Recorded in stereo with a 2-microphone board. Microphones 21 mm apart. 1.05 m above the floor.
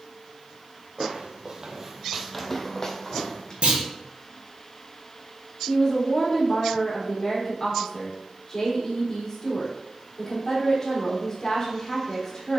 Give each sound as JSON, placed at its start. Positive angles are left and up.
{"t": 1.0, "sound": "footsteps", "side_deg": -55, "distance_m": 1.9}
{"t": 3.6, "sound": "a clunk", "side_deg": -75, "distance_m": 4.0}
{"t": 5.7, "sound": "a woman speaking", "side_deg": 35, "distance_m": 3.5}